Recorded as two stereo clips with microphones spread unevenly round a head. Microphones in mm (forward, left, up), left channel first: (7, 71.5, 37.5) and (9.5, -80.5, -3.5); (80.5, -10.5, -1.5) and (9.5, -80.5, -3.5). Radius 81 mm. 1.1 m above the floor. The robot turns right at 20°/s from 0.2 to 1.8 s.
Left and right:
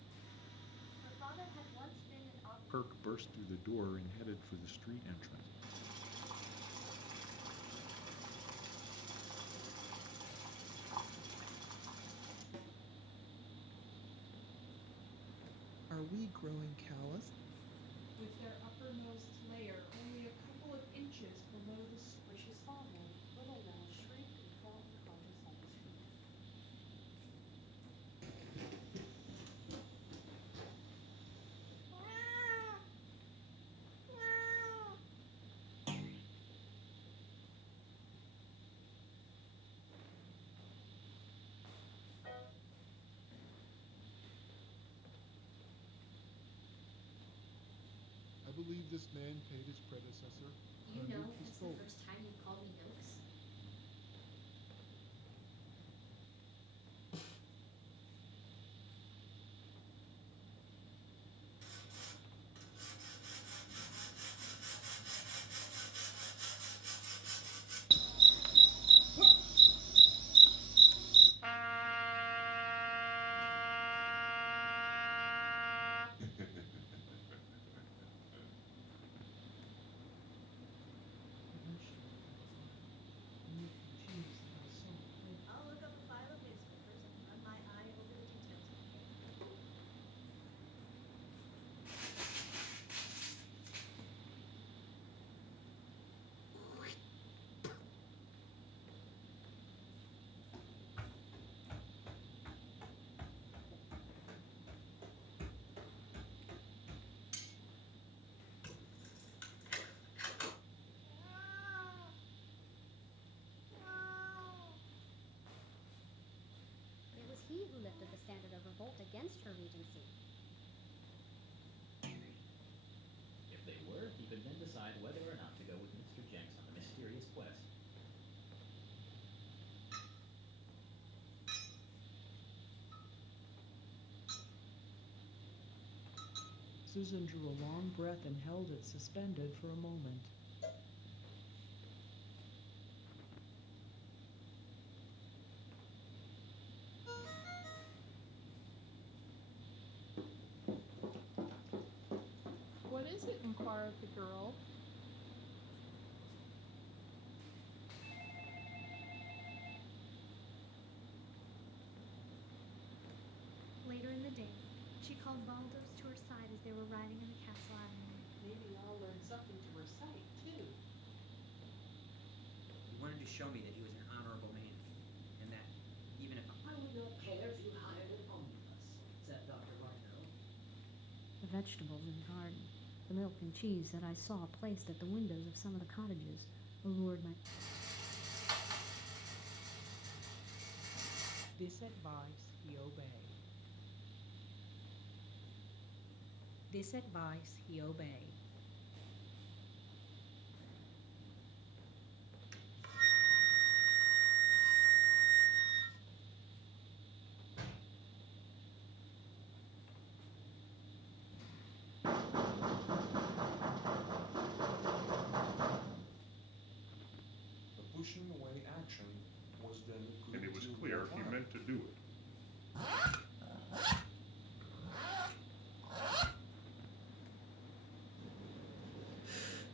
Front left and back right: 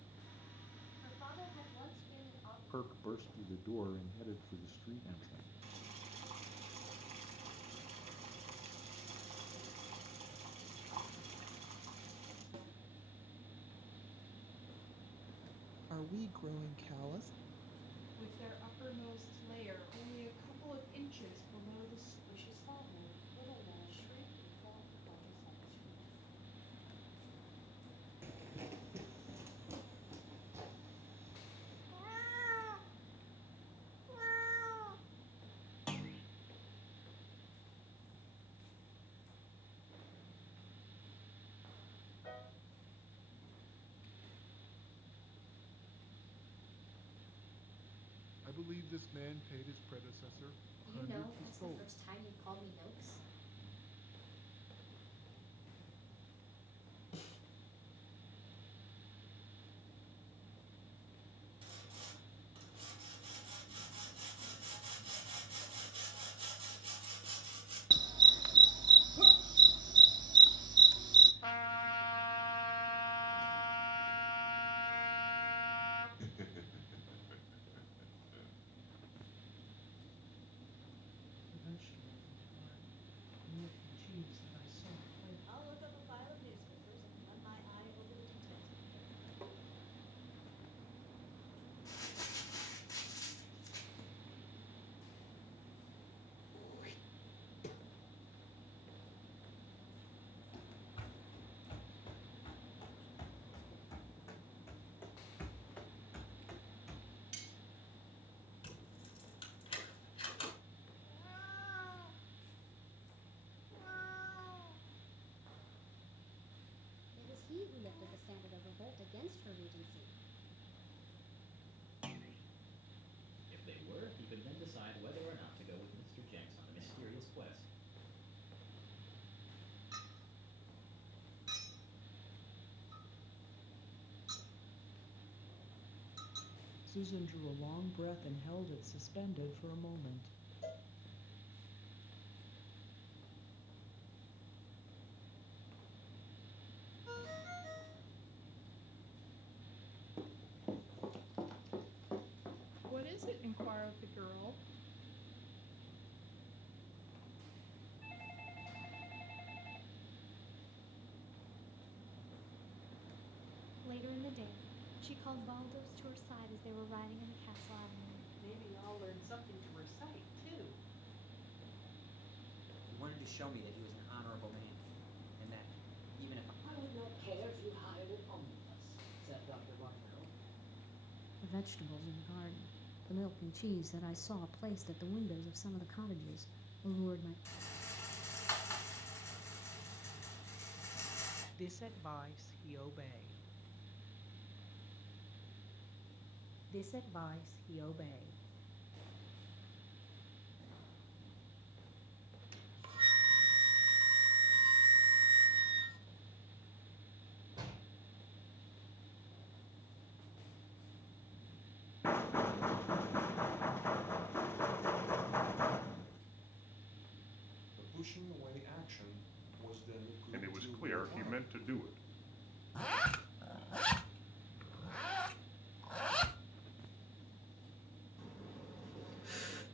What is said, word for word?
Her father had once been an op- Perk burst through the door and headed for the street entrance. Are we growing callous? With their uppermost layer only a couple of inches below the surface. When she saw him, little Nell shrieked and fell unconscious at his feet. I believe this man paid his predecessor a hundred pistoles. You know, that's the first time you called me Noakes. I'll look up a pile of newspapers and run my eye over the details of the thing. It was he who lifted the standard of revolt against her regency. If they were, he could then decide whether or not to go with Mister Jenks on the mysterious quest. Susan drew a long breath and held it suspended for a moment. What is it? Inquired the girl. Later in the day, she called Baldos to her side as they were riding in the Castle Avenue. Maybe I'll learn something to recite, too. He wanted to show me that he was an honorable man, and that even if I... I would not care if you hired an omnibus, said Doctor Rydell. The vegetables in the garden, the milk and cheese that I saw placed at the windows of some of the cottages, allured my... This advice he obeyed. This advice he obeyed. The pushing away action was then a good and it was clear he meant to do it.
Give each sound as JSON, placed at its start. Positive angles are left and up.
{"t": 1.0, "sound": "a woman speaking", "azimuth_deg": -20, "distance_m": 3.5}
{"t": 2.7, "sound": "a man speaking", "azimuth_deg": 115, "distance_m": 0.6}
{"t": 5.6, "sound": "boiling", "azimuth_deg": -140, "distance_m": 1.6}
{"t": 12.5, "sound": "a snare drum", "azimuth_deg": -140, "distance_m": 1.0}
{"t": 15.9, "sound": "a woman speaking", "azimuth_deg": -110, "distance_m": 0.6}
{"t": 18.2, "sound": "a woman speaking", "azimuth_deg": -40, "distance_m": 6.5}
{"t": 22.3, "sound": "a woman speaking", "azimuth_deg": 15, "distance_m": 3.0}
{"t": 28.2, "sound": "footsteps", "azimuth_deg": -80, "distance_m": 1.3}
{"t": 31.9, "sound": "a cat meowing", "azimuth_deg": -135, "distance_m": 0.8}
{"t": 35.9, "sound": "a clunk", "azimuth_deg": -40, "distance_m": 1.6}
{"t": 42.2, "sound": "a piano", "azimuth_deg": -10, "distance_m": 5.0}
{"t": 48.5, "sound": "a man speaking", "azimuth_deg": -70, "distance_m": 0.9}
{"t": 50.9, "sound": "a woman speaking", "azimuth_deg": -75, "distance_m": 4.0}
{"t": 57.1, "sound": "a snare drum", "azimuth_deg": 30, "distance_m": 1.8}
{"t": 61.6, "sound": "sawing", "azimuth_deg": -105, "distance_m": 4.5}
{"t": 67.9, "sound": "a dog barking", "azimuth_deg": -155, "distance_m": 0.7}
{"t": 71.4, "sound": "a trumpet", "azimuth_deg": 0, "distance_m": 2.5}
{"t": 76.2, "sound": "laughter", "azimuth_deg": -20, "distance_m": 3.5}
{"t": 81.5, "sound": "a woman speaking", "azimuth_deg": -50, "distance_m": 5.5}
{"t": 85.5, "sound": "a woman speaking", "azimuth_deg": -100, "distance_m": 3.5}
{"t": 89.4, "sound": "tapping", "azimuth_deg": -65, "distance_m": 1.4}
{"t": 91.8, "sound": "crumpling", "azimuth_deg": -10, "distance_m": 3.0}
{"t": 96.5, "sound": "throat clearing", "azimuth_deg": 80, "distance_m": 0.7}
{"t": 100.5, "sound": "running footsteps", "azimuth_deg": 15, "distance_m": 4.5}
{"t": 107.3, "sound": "cutlery clinking", "azimuth_deg": -165, "distance_m": 1.8}
{"t": 108.6, "sound": "keys jangling", "azimuth_deg": 10, "distance_m": 5.5}
{"t": 111.0, "sound": "a cat meowing", "azimuth_deg": -10, "distance_m": 1.4}
{"t": 117.2, "sound": "a woman speaking", "azimuth_deg": -175, "distance_m": 0.8}
{"t": 122.0, "sound": "a clunk", "azimuth_deg": -55, "distance_m": 1.2}
{"t": 123.5, "sound": "a man speaking", "azimuth_deg": -145, "distance_m": 1.3}
{"t": 129.9, "sound": "a clink", "azimuth_deg": -85, "distance_m": 1.7}
{"t": 136.9, "sound": "a woman speaking", "azimuth_deg": 40, "distance_m": 0.9}
{"t": 140.6, "sound": "a cowbell", "azimuth_deg": 70, "distance_m": 0.9}
{"t": 147.1, "sound": "a ringtone", "azimuth_deg": 155, "distance_m": 1.5}
{"t": 150.2, "sound": "running footsteps", "azimuth_deg": -80, "distance_m": 1.5}
{"t": 152.9, "sound": "a woman speaking", "azimuth_deg": -150, "distance_m": 1.0}
{"t": 158.0, "sound": "a doorbell", "azimuth_deg": -45, "distance_m": 7.0}
{"t": 163.8, "sound": "a woman speaking", "azimuth_deg": -110, "distance_m": 1.2}
{"t": 168.4, "sound": "a woman speaking", "azimuth_deg": -30, "distance_m": 4.5}
{"t": 172.9, "sound": "a man speaking", "azimuth_deg": -85, "distance_m": 2.5}
{"t": 176.6, "sound": "a man speaking", "azimuth_deg": -100, "distance_m": 4.5}
{"t": 181.4, "sound": "a woman speaking", "azimuth_deg": 0, "distance_m": 0.7}
{"t": 187.4, "sound": "a rattle", "azimuth_deg": -20, "distance_m": 2.5}
{"t": 191.6, "sound": "a woman speaking", "azimuth_deg": -45, "distance_m": 0.8}
{"t": 196.7, "sound": "a woman speaking", "azimuth_deg": 105, "distance_m": 0.8}
{"t": 202.5, "sound": "a flute", "azimuth_deg": -120, "distance_m": 1.0}
{"t": 207.6, "sound": "a door slam", "azimuth_deg": -85, "distance_m": 3.5}
{"t": 212.0, "sound": "knocking", "azimuth_deg": -25, "distance_m": 0.7}
{"t": 217.8, "sound": "a man speaking", "azimuth_deg": -145, "distance_m": 2.5}
{"t": 220.3, "sound": "a man speaking", "azimuth_deg": -60, "distance_m": 1.4}
{"t": 222.8, "sound": "a zipper", "azimuth_deg": -20, "distance_m": 1.0}
{"t": 228.2, "sound": "breathing", "azimuth_deg": -45, "distance_m": 6.5}